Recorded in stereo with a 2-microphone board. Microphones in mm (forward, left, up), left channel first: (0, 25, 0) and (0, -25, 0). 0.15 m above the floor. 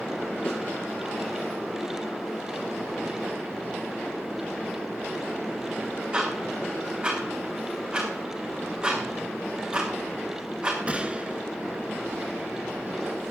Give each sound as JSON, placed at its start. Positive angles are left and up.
{"t": 0.5, "sound": "a snare drum", "side_deg": 30, "distance_m": 5.5}
{"t": 6.1, "sound": "ticking", "side_deg": -20, "distance_m": 7.5}
{"t": 10.9, "sound": "a gunshot", "side_deg": -25, "distance_m": 1.6}